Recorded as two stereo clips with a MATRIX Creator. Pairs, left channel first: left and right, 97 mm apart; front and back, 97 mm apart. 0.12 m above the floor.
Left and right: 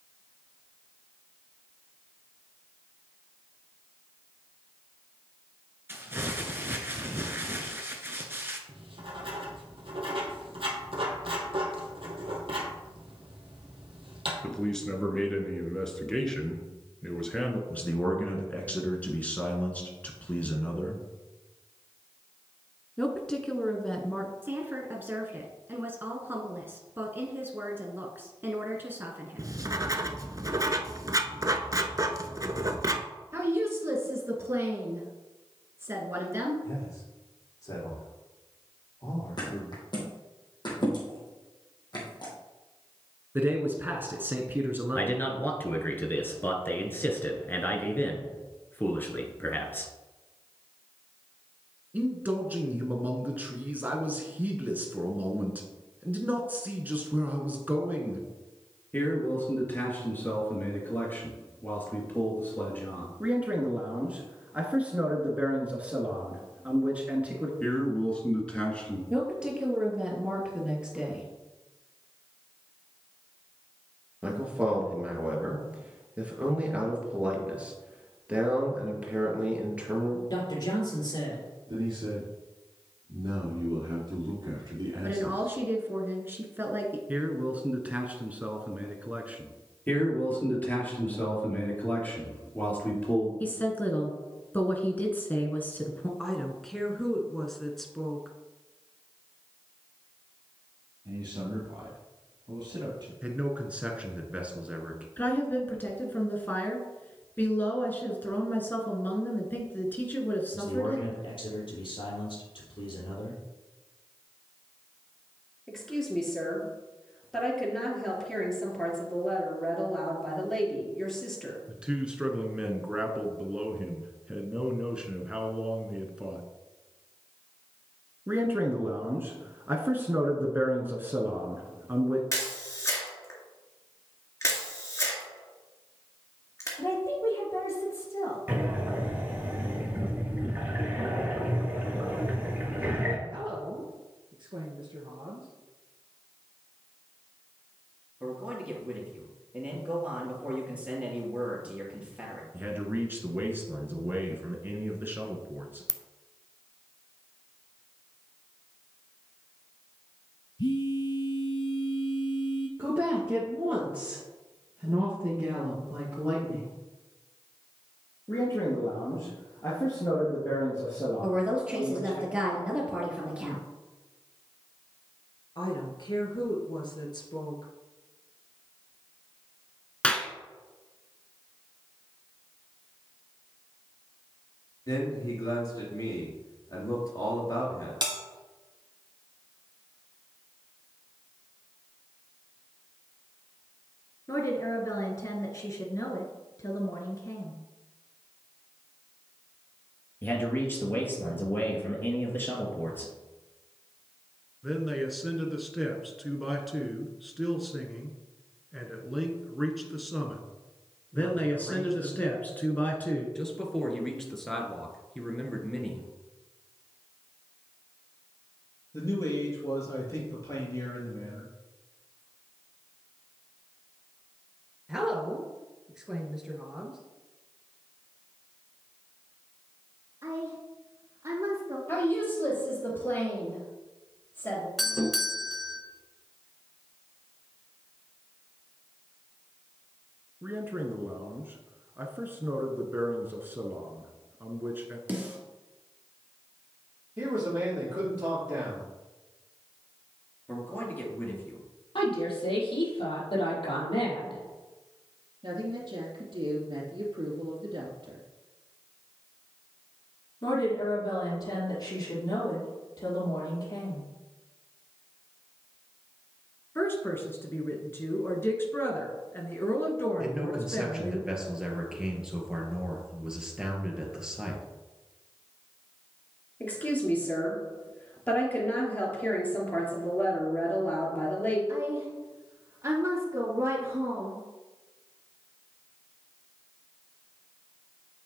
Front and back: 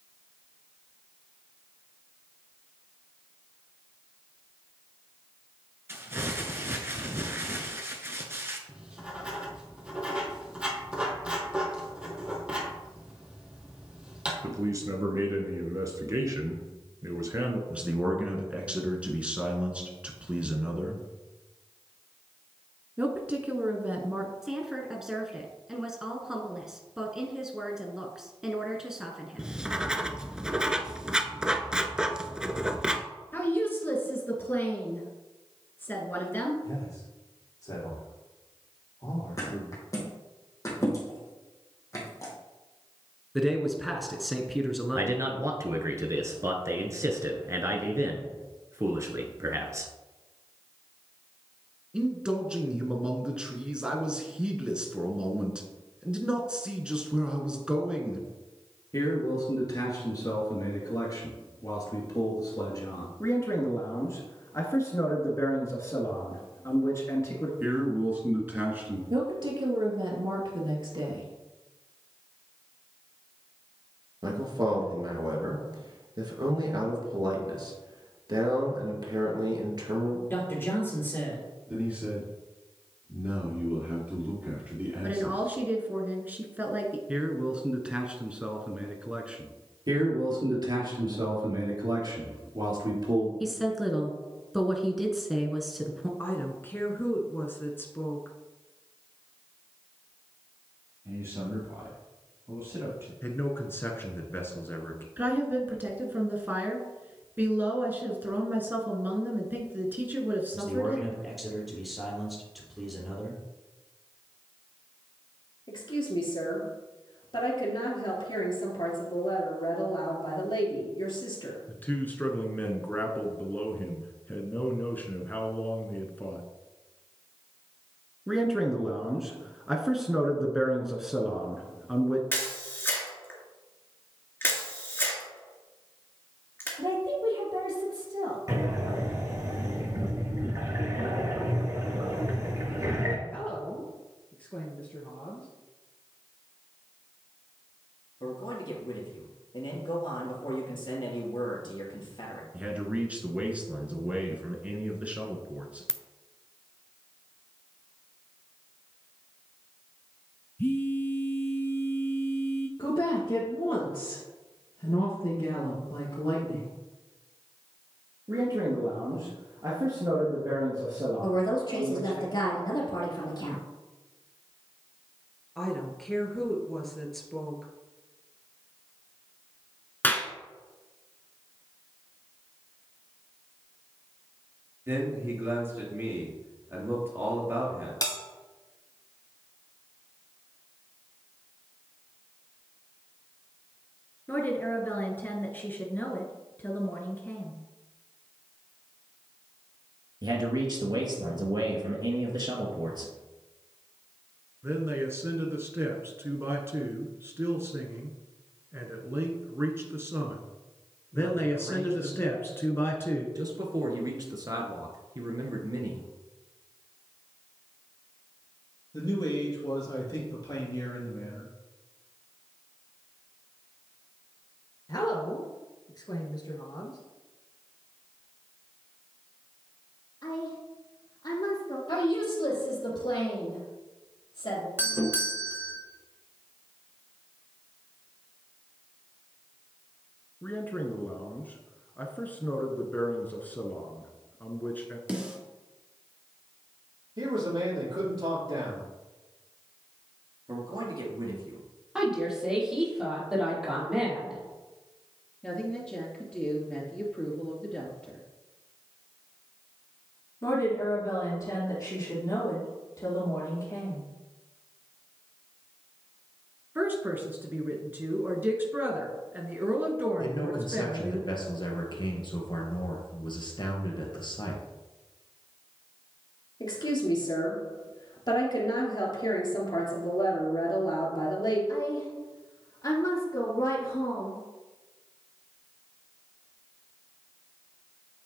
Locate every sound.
5.9 s crumpling: 135° right, 1.0 m
8.7 s writing: 100° right, 1.8 m
14.4 s a man speaking: 170° left, 1.4 m
17.7 s a man speaking: 130° left, 1.3 m
23.0 s a woman speaking: 155° left, 1.1 m
24.4 s a woman speaking: 105° right, 1.2 m
29.4 s writing: 105° right, 0.6 m
33.3 s a woman speaking: 50° right, 1.6 m
36.6 s a man speaking: 45° left, 3.5 m
39.4 s a thud: 55° left, 3 m
43.4 s a man speaking: 90° right, 1.1 m
45.0 s a man speaking: 145° left, 1.3 m
51.9 s a man speaking: 120° right, 1.2 m
58.9 s a man speaking: 30° left, 2 m
63.2 s a man speaking: 25° right, 1.8 m
67.6 s a man speaking: 150° left, 1.7 m
69.1 s a woman speaking: 170° right, 2.5 m
74.2 s a man speaking: 160° right, 2 m
80.3 s a man speaking: 60° left, 3 m
81.7 s a man speaking: 110° right, 2.5 m
85.0 s a woman speaking: 130° right, 1.3 m
87.1 s a man speaking: 125° right, 1.1 m
89.9 s a man speaking: 155° left, 2.5 m
93.4 s a woman speaking: 95° left, 1.2 m
96.2 s a woman speaking: 10° left, 1.1 m
101.0 s a man speaking: 120° right, 3 m
103.2 s a man speaking: 30° right, 1.2 m
105.2 s a woman speaking: 135° left, 1.3 m
110.5 s a man speaking: 90° left, 3.5 m
115.7 s a woman speaking: 5° left, 2.5 m
121.7 s a man speaking: 30° right, 1.1 m
128.3 s a man speaking: 100° right, 1.1 m
132.3 s a camera shutter: 55° left, 2 m
136.8 s a woman speaking: 145° left, 4 m
138.5 s breathing: 150° right, 2 m
143.3 s a woman speaking: 70° right, 2 m
148.2 s a man speaking: 15° right, 2.5 m
152.5 s a man speaking: 125° right, 1.4 m
155.9 s a ringtone: 75° right, 0.6 m
160.6 s a phone buzzing: 65° left, 0.9 m
162.8 s a woman speaking: 25° right, 2 m
168.3 s a man speaking: 140° left, 2.5 m
171.2 s a woman speaking: 15° right, 2.5 m
175.6 s a woman speaking: 85° left, 1.7 m
180.0 s a clap: 35° left, 0.9 m
184.9 s a man speaking: 125° left, 2.5 m
188.0 s a bell: 50° right, 2 m
194.3 s a woman speaking: 60° left, 1.6 m
200.2 s a man speaking: 155° left, 2.5 m
204.6 s a man speaking: straight behind, 1.2 m
211.2 s a man speaking: 35° left, 1.2 m
213.3 s a man speaking: 175° left, 1.5 m
218.9 s a man speaking: 40° left, 2.5 m
224.9 s a woman speaking: 10° right, 1.7 m
230.2 s a woman speaking: 40° right, 3 m
231.9 s a woman speaking: 25° left, 3.5 m
234.8 s a doorbell: straight behind, 1.6 m
240.4 s a man speaking: 50° right, 1.2 m
245.1 s a snare drum: 125° right, 1.8 m
247.2 s a man speaking: 160° right, 3.5 m
250.5 s a man speaking: 155° left, 2.5 m
251.9 s a woman speaking: 95° left, 4 m
255.4 s a woman speaking: 75° right, 2.5 m
260.4 s a woman speaking: 50° left, 4 m
266.8 s a woman speaking: 130° left, 1.5 m
270.2 s a man speaking: 10° right, 1.9 m
276.6 s a woman speaking: 25° left, 2.5 m
281.7 s a woman speaking: 40° right, 2.5 m